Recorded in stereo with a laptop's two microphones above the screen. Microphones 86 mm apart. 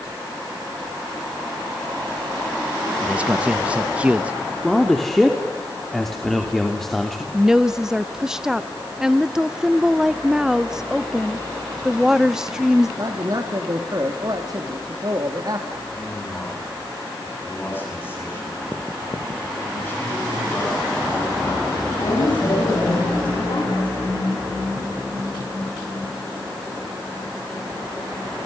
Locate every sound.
3.0 s a man speaking: 15° right (ahead or behind), 0.7 m
4.6 s a man speaking: 5° left (ahead or behind), 2.5 m
7.3 s a woman speaking: 5° right (ahead or behind), 0.5 m
13.0 s a man speaking: 45° right (ahead or behind), 2.5 m
15.9 s a man speaking: 25° left (ahead or behind), 9.5 m
22.0 s a woman speaking: 65° left (ahead or behind), 7.5 m